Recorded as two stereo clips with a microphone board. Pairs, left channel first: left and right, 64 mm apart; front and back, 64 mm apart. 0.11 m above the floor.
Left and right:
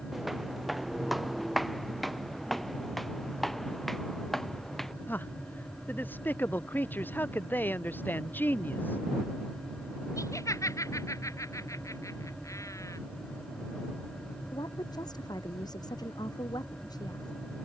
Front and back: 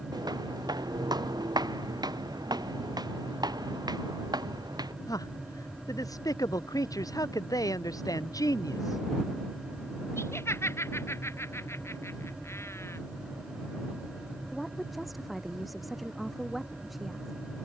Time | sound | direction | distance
0.1 | footsteps | 175° right | ?
5.1 | a man speaking | 30° left | ?
10.2 | laughter | 50° left | ?
14.5 | a woman speaking | 90° left | ?